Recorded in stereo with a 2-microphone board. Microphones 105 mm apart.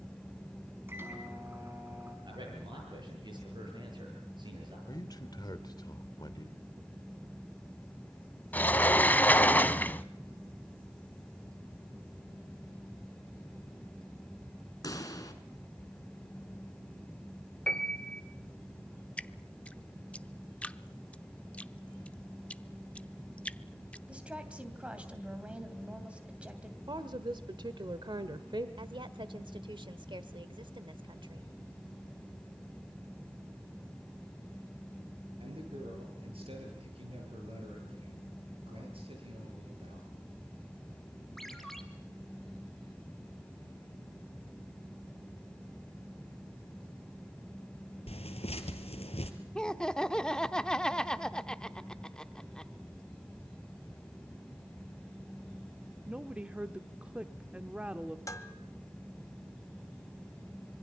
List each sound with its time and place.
0.9 s a microwave: 20° right (ahead or behind), 4 m
2.2 s a man speaking: 45° right (ahead or behind), 9 m
4.9 s a man speaking: 40° left (ahead or behind), 1.9 m
8.5 s a sliding door: 15° left (ahead or behind), 0.7 m
14.8 s a pop: 35° left (ahead or behind), 2 m
17.7 s a piano: 10° left (ahead or behind), 1.4 m
19.2 s dripping: 10° left (ahead or behind), 0.5 m
24.1 s a woman speaking: 10° right (ahead or behind), 2.5 m
26.9 s a woman speaking: 50° right (ahead or behind), 1.2 m
28.8 s a woman speaking: 50° right (ahead or behind), 1.2 m
35.4 s a man speaking: 60° right (ahead or behind), 8 m
41.4 s a ringtone: 5° left (ahead or behind), 2 m
48.1 s tearing paper: 75° left (ahead or behind), 2.0 m
49.5 s laughter: 5° left (ahead or behind), 0.9 m
56.0 s a woman speaking: 10° right (ahead or behind), 0.8 m
58.3 s dishes clattering: 30° left (ahead or behind), 1.5 m